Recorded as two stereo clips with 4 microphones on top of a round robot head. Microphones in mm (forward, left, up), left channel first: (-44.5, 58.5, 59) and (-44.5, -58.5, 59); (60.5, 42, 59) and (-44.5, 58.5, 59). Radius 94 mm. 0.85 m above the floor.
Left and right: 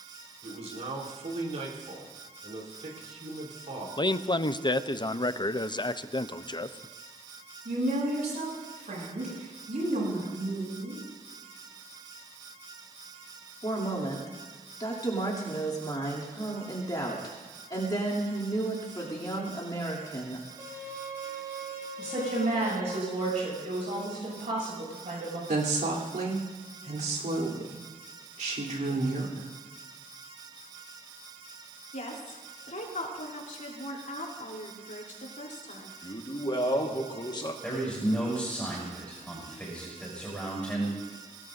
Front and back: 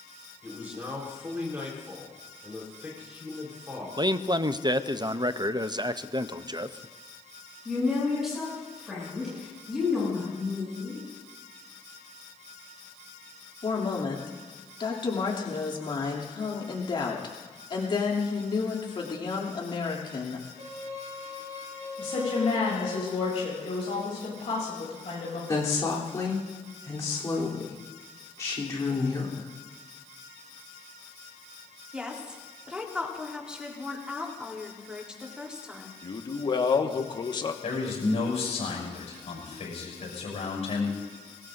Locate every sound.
0.4 s a man speaking: 115° right, 4 m
4.0 s a man speaking: 130° left, 0.7 m
7.7 s a woman speaking: 100° right, 8 m
13.6 s a woman speaking: 30° left, 3 m
20.6 s a violin: 155° right, 7 m
22.0 s a woman speaking: 55° right, 7.5 m
25.5 s a woman speaking: 70° right, 3.5 m
31.9 s a woman speaking: 90° left, 3.5 m
36.0 s a man speaking: 35° left, 1.6 m
37.6 s a man speaking: 5° left, 6 m